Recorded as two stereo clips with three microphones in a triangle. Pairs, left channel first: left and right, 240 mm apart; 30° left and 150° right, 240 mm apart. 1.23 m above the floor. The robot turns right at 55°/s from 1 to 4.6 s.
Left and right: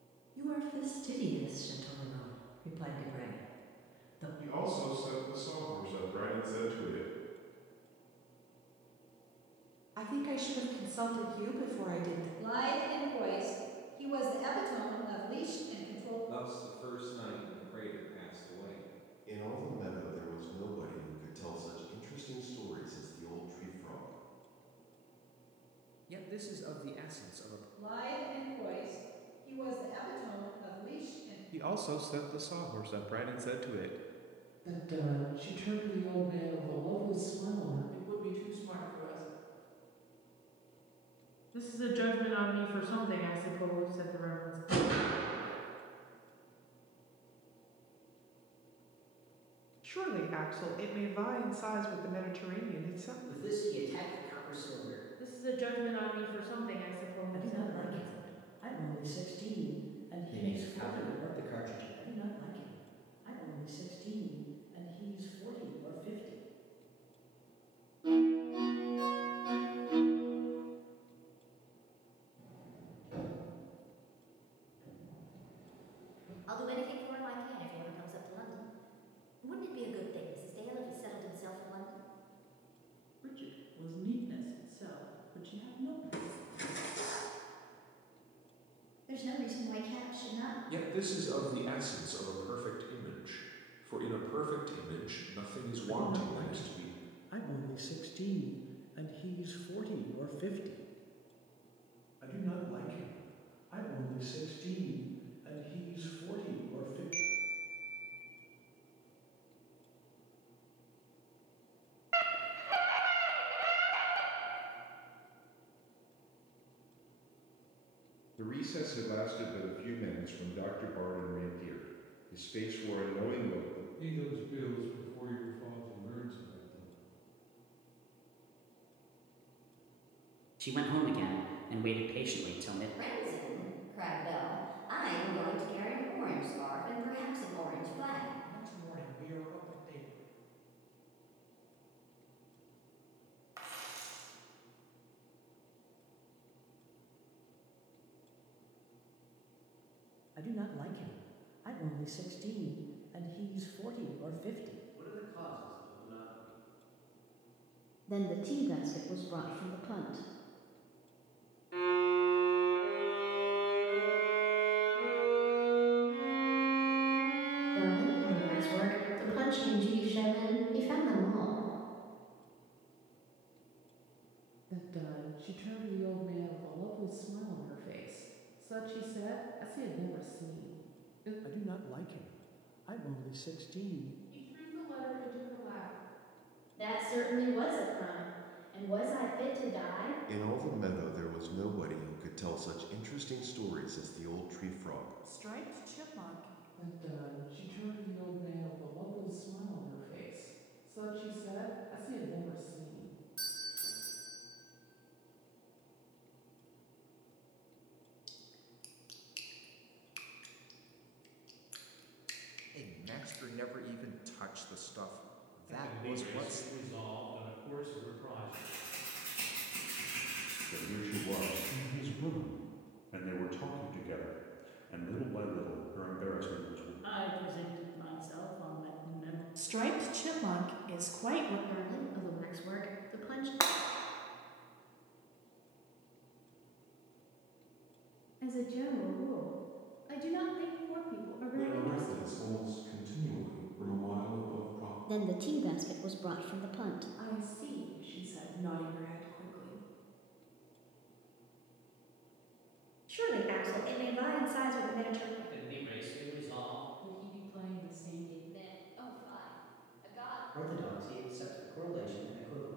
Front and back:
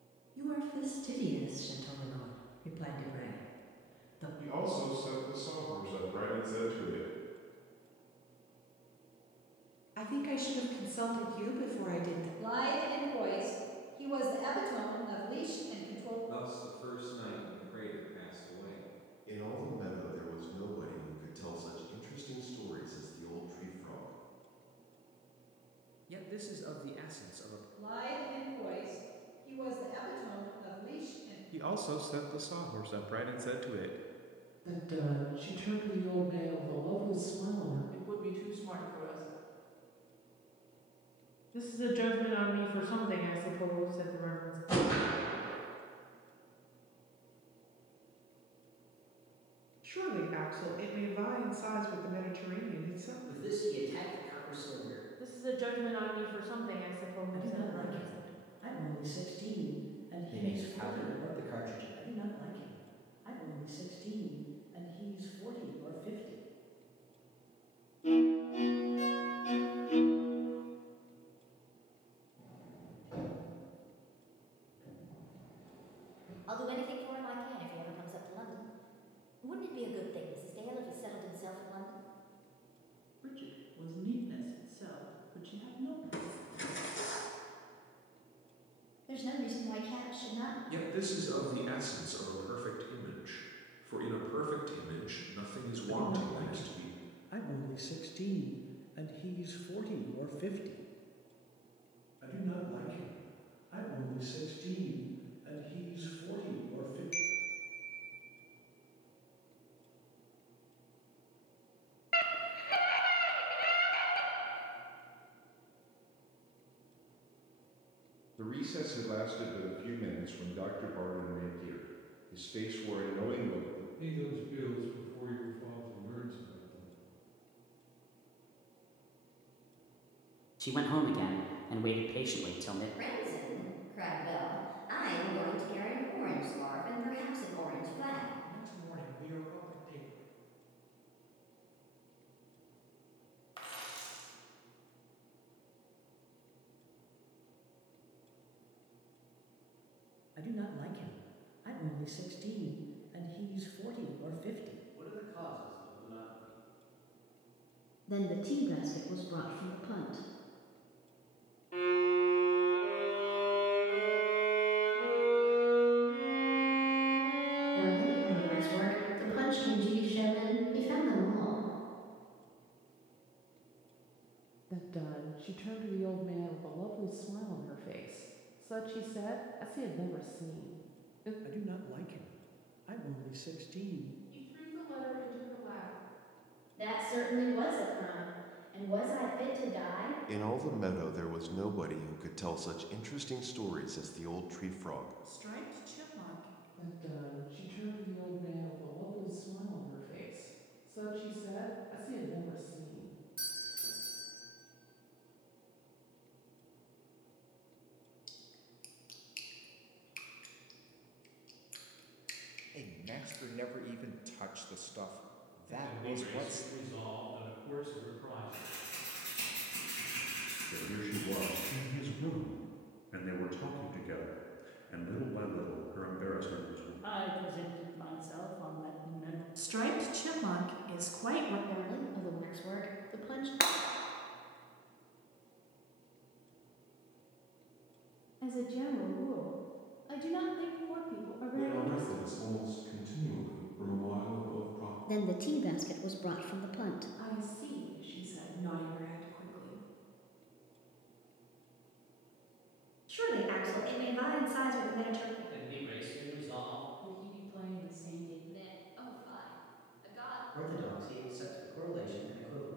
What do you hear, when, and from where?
0.4 s a woman speaking: 120° right, 1.0 m; by 4.3 s 60° left, 1.0 m
4.4 s a man speaking: 90° right, 1.5 m; by 7.1 s 75° right, 1.5 m
10.0 s a woman speaking: 20° right, 1.1 m
12.4 s a woman speaking: 80° right, 1.6 m
16.3 s a man speaking: 30° left, 1.1 m
19.3 s a man speaking: 30° left, 1.6 m
26.1 s a man speaking: 130° right, 0.6 m
27.8 s a woman speaking: 120° right, 1.3 m
31.5 s a man speaking: 130° right, 0.6 m
34.6 s a woman speaking: 135° right, 1.8 m
37.9 s a woman speaking: 65° right, 1.7 m
41.5 s a woman speaking: 85° left, 1.0 m
44.7 s a whoosh: 110° left, 2.5 m
49.8 s a woman speaking: 175° left, 0.7 m
53.2 s a man speaking: 165° left, 2.5 m
55.2 s a woman speaking: 140° left, 1.1 m
57.3 s a man speaking: 170° left, 2 m
60.3 s a man speaking: 130° left, 1.2 m
62.0 s a man speaking: 70° right, 2 m
68.0 s a violin: 25° right, 0.5 m
72.4 s a sliding door: 45° right, 2 m
76.5 s a woman speaking: 85° right, 1.1 m
83.2 s a woman speaking: 125° right, 1.4 m
86.0 s crushing: 60° left, 0.5 m
89.1 s a woman speaking: 40° right, 1.1 m
90.7 s a man speaking: 160° right, 1.1 m
95.9 s a man speaking: 70° left, 0.6 m
102.2 s a man speaking: 175° left, 2.5 m
107.1 s a chime: 15° left, 0.7 m
112.1 s a scream: 15° right, 0.7 m
118.4 s a man speaking: 145° left, 0.7 m
124.0 s a man speaking: 160° left, 2 m
130.6 s a man speaking: 45° right, 0.7 m
133.0 s a woman speaking: 20° right, 1.7 m
138.4 s a man speaking: 140° right, 1.7 m
143.6 s a dropped coin: 25° right, 1.2 m
150.4 s a man speaking: 165° right, 0.8 m
154.9 s a man speaking: 85° right, 2 m
158.1 s a woman speaking: 10° left, 0.6 m
161.7 s a violin: 70° left, 1.0 m
167.8 s a woman speaking: straight ahead, 2.5 m
174.7 s a woman speaking: 55° right, 0.6 m
181.4 s a man speaking: 160° left, 0.6 m
184.3 s a woman speaking: 60° left, 1.5 m
186.8 s a woman speaking: 155° left, 2.5 m
190.3 s a man speaking: 60° right, 0.6 m
195.2 s a woman speaking: 170° right, 0.9 m
196.8 s a woman speaking: 25° right, 1.3 m
203.4 s a doorbell: 100° right, 1.4 m
208.3 s a splash: 80° left, 0.5 m
212.7 s a man speaking: 90° right, 0.5 m
215.7 s a man speaking: 145° right, 1.1 m
218.5 s scissors: 10° right, 2 m
220.7 s a man speaking: 30° left, 1.0 m
227.0 s a woman speaking: 110° left, 1.0 m
229.6 s a woman speaking: 150° right, 0.8 m
231.7 s a woman speaking: 95° left, 0.8 m
233.6 s breaking glass: 20° left, 0.8 m
238.4 s a woman speaking: 90° left, 0.7 m
241.5 s a man speaking: 35° right, 1.5 m
245.1 s a woman speaking: 25° right, 0.6 m
247.2 s a woman speaking: 10° right, 2 m
253.1 s a woman speaking: 145° right, 1.1 m
255.4 s a man speaking: 140° left, 2.5 m
257.0 s a woman speaking: 95° right, 2 m
258.4 s a woman speaking: 35° left, 1.5 m
260.5 s a man speaking: 155° right, 2 m